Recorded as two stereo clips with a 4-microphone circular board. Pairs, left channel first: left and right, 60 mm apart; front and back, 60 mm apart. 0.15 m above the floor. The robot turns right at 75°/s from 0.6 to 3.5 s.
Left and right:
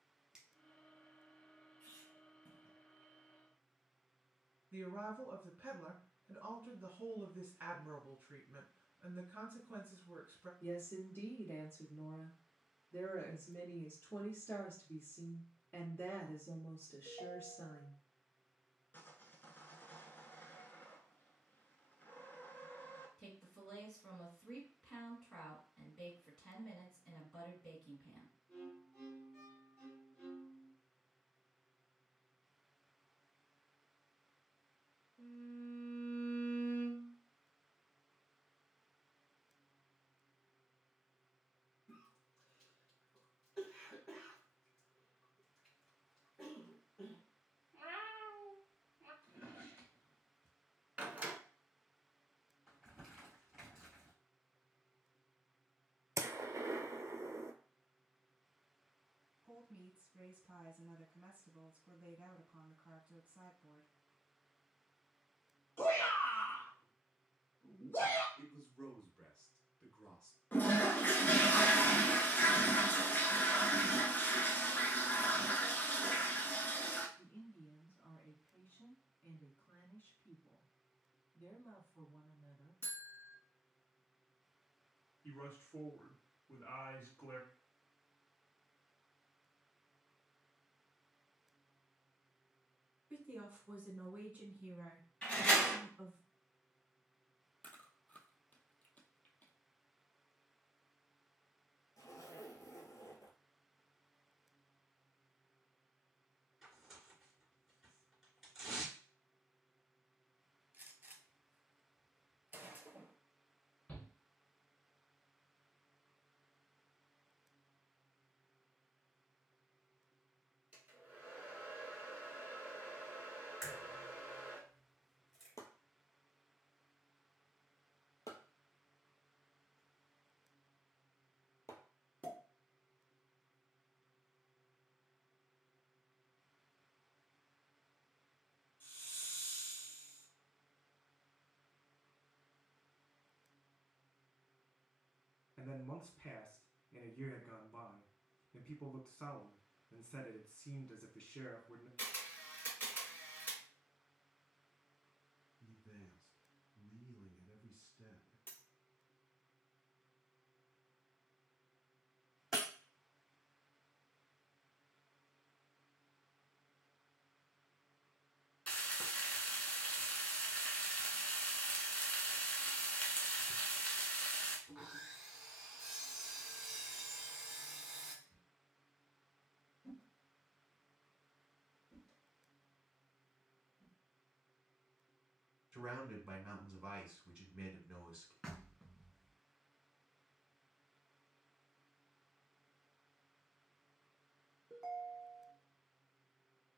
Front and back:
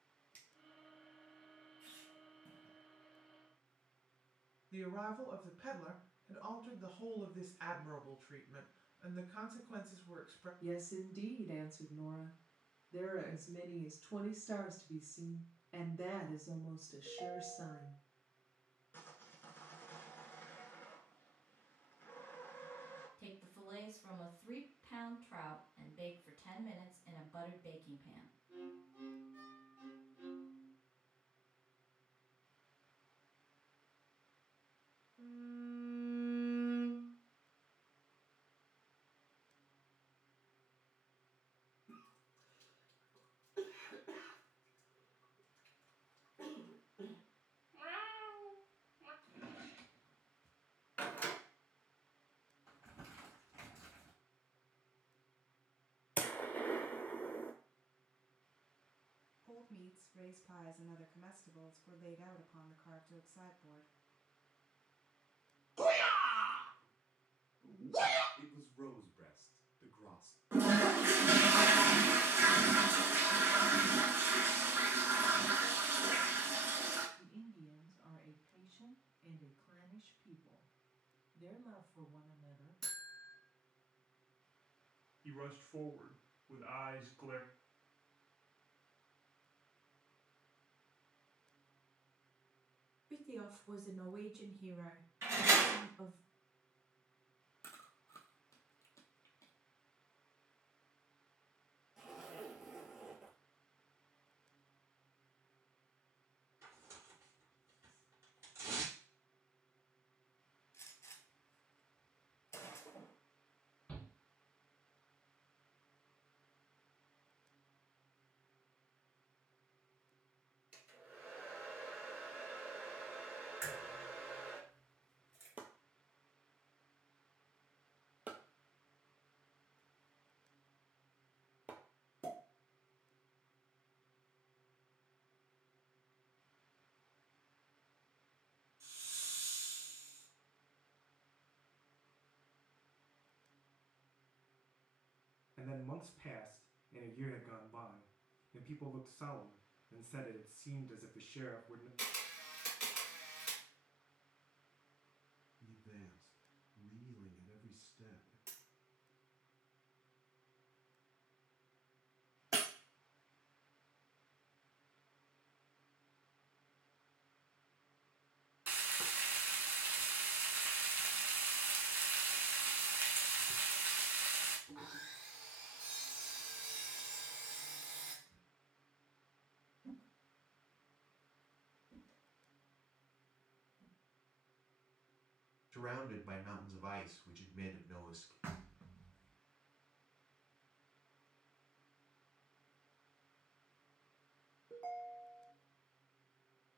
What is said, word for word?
The arrival of the peddler had altered the whole of this admirable treatment, and the consequences were expressed. Yes, indeed, answered Nora. There are as many as twenty stars to be seen, and that is almost a sure sign. Take the fillets from a three-pound trout and bake for ten minutes in a buttered baking pan. Cold meats, raised pies, and other comestibles were laid out upon the carved oak sideboard. It was Rosebreast, the gross. The Indians are a patient and a clannish people. Their love for one another. He rushed forward, with eyes glaring. Frithiof was a Norwegian hero of And then months passed, and a year had gone by, and people looked solemn, and said it seemed as if the sheriff would not. He advanced, reeling at every step. Surrounded by mountains of ice which admit of no escape.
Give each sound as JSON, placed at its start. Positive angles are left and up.
{"t": 0.3, "sound": "a finger snap", "azimuth_deg": -20, "distance_m": 0.9}
{"t": 1.8, "sound": "a squeak", "azimuth_deg": 100, "distance_m": 2.0}
{"t": 4.7, "sound": "a woman speaking", "azimuth_deg": -120, "distance_m": 1.5}
{"t": 10.6, "sound": "a woman speaking", "azimuth_deg": 55, "distance_m": 1.4}
{"t": 17.1, "sound": "a ringtone", "azimuth_deg": 115, "distance_m": 1.4}
{"t": 18.9, "sound": "sawing", "azimuth_deg": 45, "distance_m": 0.6}
{"t": 23.2, "sound": "a woman speaking", "azimuth_deg": 15, "distance_m": 1.6}
{"t": 28.5, "sound": "a violin", "azimuth_deg": 160, "distance_m": 1.9}
{"t": 35.2, "sound": "a violin", "azimuth_deg": 120, "distance_m": 1.2}
{"t": 41.9, "sound": "a cough", "azimuth_deg": 5, "distance_m": 1.1}
{"t": 47.7, "sound": "a cat meowing", "azimuth_deg": -140, "distance_m": 2.0}
{"t": 49.2, "sound": "a drawer", "azimuth_deg": -145, "distance_m": 2.0}
{"t": 51.0, "sound": "a door slam", "azimuth_deg": -35, "distance_m": 0.9}
{"t": 52.7, "sound": "crumpling", "azimuth_deg": -170, "distance_m": 2.5}
{"t": 56.2, "sound": "a gunshot", "azimuth_deg": -60, "distance_m": 0.5}
{"t": 59.4, "sound": "a woman speaking", "azimuth_deg": -70, "distance_m": 1.2}
{"t": 65.8, "sound": "a shout", "azimuth_deg": 80, "distance_m": 1.3}
{"t": 68.4, "sound": "a man speaking", "azimuth_deg": 20, "distance_m": 1.5}
{"t": 70.5, "sound": "a toilet flushing", "azimuth_deg": 140, "distance_m": 0.7}
{"t": 77.2, "sound": "a woman speaking", "azimuth_deg": 95, "distance_m": 1.6}
{"t": 82.8, "sound": "a buzzer", "azimuth_deg": 85, "distance_m": 1.1}
{"t": 85.2, "sound": "a man speaking", "azimuth_deg": 130, "distance_m": 1.7}
{"t": 93.1, "sound": "a woman speaking", "azimuth_deg": -105, "distance_m": 1.1}
{"t": 95.2, "sound": "a door slam", "azimuth_deg": 155, "distance_m": 2.0}
{"t": 97.6, "sound": "chewing", "azimuth_deg": 30, "distance_m": 0.7}
{"t": 102.0, "sound": "a zipper", "azimuth_deg": 100, "distance_m": 0.8}
{"t": 106.6, "sound": "tearing paper", "azimuth_deg": -175, "distance_m": 2.5}
{"t": 110.7, "sound": "a gunshot", "azimuth_deg": -30, "distance_m": 0.7}
{"t": 113.9, "sound": "a shout", "azimuth_deg": 45, "distance_m": 1.2}
{"t": 120.7, "sound": "a hair dryer", "azimuth_deg": -140, "distance_m": 1.3}
{"t": 123.6, "sound": "a crack", "azimuth_deg": -175, "distance_m": 2.5}
{"t": 125.6, "sound": "chopping", "azimuth_deg": 115, "distance_m": 0.8}
{"t": 132.2, "sound": "a pop", "azimuth_deg": 35, "distance_m": 1.2}
{"t": 138.8, "sound": "a hiss", "azimuth_deg": 145, "distance_m": 1.4}
{"t": 145.6, "sound": "a man speaking", "azimuth_deg": 45, "distance_m": 1.1}
{"t": 152.0, "sound": "a camera shutter", "azimuth_deg": 75, "distance_m": 1.6}
{"t": 155.6, "sound": "a man speaking", "azimuth_deg": -170, "distance_m": 1.6}
{"t": 158.5, "sound": "a dropped coin", "azimuth_deg": 140, "distance_m": 0.6}
{"t": 162.5, "sound": "breaking glass", "azimuth_deg": -170, "distance_m": 2.5}
{"t": 168.7, "sound": "frying", "azimuth_deg": 145, "distance_m": 0.7}
{"t": 174.7, "sound": "sawing", "azimuth_deg": -150, "distance_m": 0.9}
{"t": 178.2, "sound": "a squeak", "azimuth_deg": 165, "distance_m": 1.0}
{"t": 179.8, "sound": "a whoosh", "azimuth_deg": 170, "distance_m": 2.0}
{"t": 185.7, "sound": "a man speaking", "azimuth_deg": -130, "distance_m": 1.4}
{"t": 188.4, "sound": "knocking", "azimuth_deg": 170, "distance_m": 0.9}
{"t": 194.7, "sound": "a ringtone", "azimuth_deg": -15, "distance_m": 0.7}